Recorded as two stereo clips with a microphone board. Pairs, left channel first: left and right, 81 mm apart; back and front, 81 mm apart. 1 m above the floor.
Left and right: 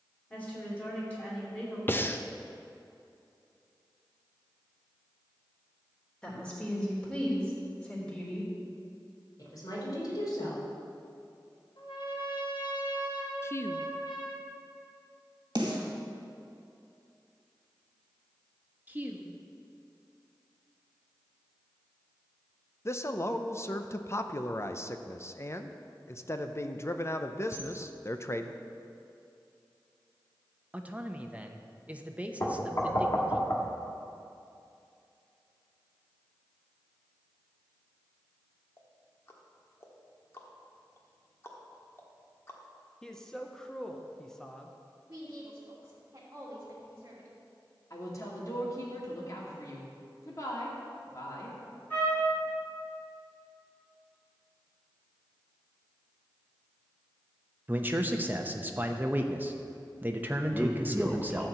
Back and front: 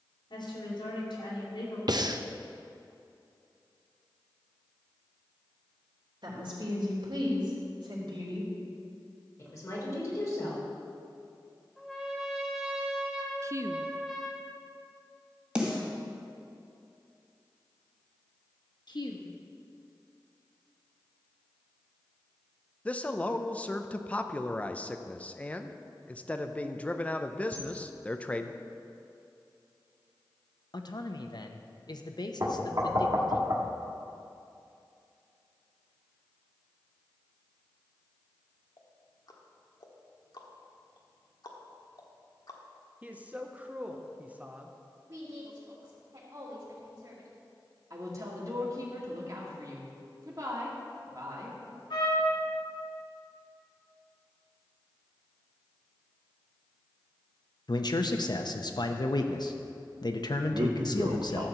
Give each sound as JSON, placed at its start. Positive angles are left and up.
{"t": 0.3, "sound": "a woman speaking", "azimuth_deg": 165, "distance_m": 4.0}
{"t": 1.9, "sound": "breathing", "azimuth_deg": 30, "distance_m": 0.5}
{"t": 6.2, "sound": "a woman speaking", "azimuth_deg": 10, "distance_m": 3.5}
{"t": 9.4, "sound": "a woman speaking", "azimuth_deg": 130, "distance_m": 3.5}
{"t": 11.8, "sound": "a trumpet", "azimuth_deg": 85, "distance_m": 1.2}
{"t": 13.4, "sound": "a woman speaking", "azimuth_deg": 45, "distance_m": 0.5}
{"t": 15.6, "sound": "a snare drum", "azimuth_deg": -75, "distance_m": 1.8}
{"t": 18.9, "sound": "a woman speaking", "azimuth_deg": -155, "distance_m": 1.3}
{"t": 22.9, "sound": "a man speaking", "azimuth_deg": 120, "distance_m": 0.6}
{"t": 27.5, "sound": "a camera shutter", "azimuth_deg": 30, "distance_m": 1.5}
{"t": 30.7, "sound": "a man speaking", "azimuth_deg": -160, "distance_m": 0.8}
{"t": 32.4, "sound": "knocking", "azimuth_deg": 45, "distance_m": 1.3}
{"t": 38.8, "sound": "ticking", "azimuth_deg": 145, "distance_m": 1.3}
{"t": 43.0, "sound": "a man speaking", "azimuth_deg": 25, "distance_m": 0.8}
{"t": 45.1, "sound": "a woman speaking", "azimuth_deg": -35, "distance_m": 3.0}
{"t": 47.9, "sound": "a woman speaking", "azimuth_deg": 45, "distance_m": 2.5}
{"t": 51.9, "sound": "a trumpet", "azimuth_deg": 155, "distance_m": 3.5}
{"t": 57.7, "sound": "a man speaking", "azimuth_deg": -155, "distance_m": 0.8}
{"t": 60.5, "sound": "a man speaking", "azimuth_deg": -5, "distance_m": 0.6}